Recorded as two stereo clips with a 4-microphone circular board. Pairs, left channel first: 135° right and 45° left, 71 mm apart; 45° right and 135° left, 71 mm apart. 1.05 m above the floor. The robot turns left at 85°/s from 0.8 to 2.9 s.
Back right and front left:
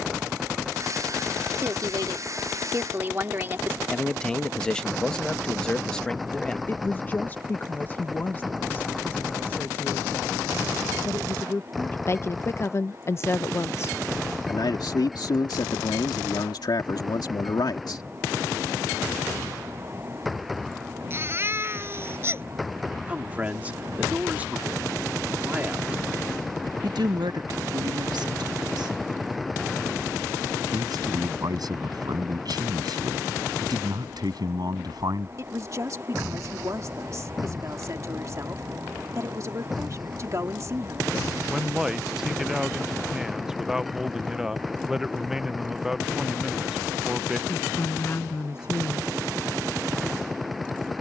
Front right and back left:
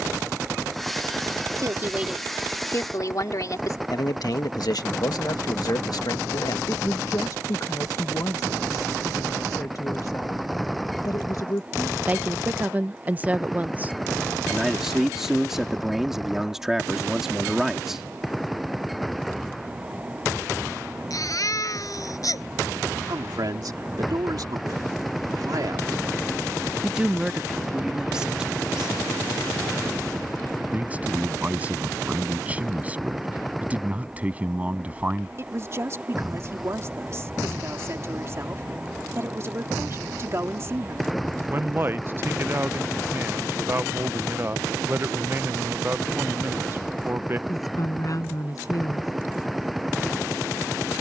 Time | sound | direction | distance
1.6 | a woman speaking | 100° left | ?
3.9 | a man speaking | 60° right | ?
6.7 | a woman speaking | 75° right | ?
12.1 | a woman speaking | 165° right | ?
14.5 | a man speaking | 140° right | ?
21.1 | a baby crying | 10° right | ?
23.1 | a man speaking | 110° left | ?
26.8 | a woman speaking | 55° left | ?
30.7 | a man speaking | 65° left | ?
35.4 | a woman speaking | 85° left | ?
41.5 | a man speaking | 120° left | ?
47.5 | a woman speaking | 80° right | ?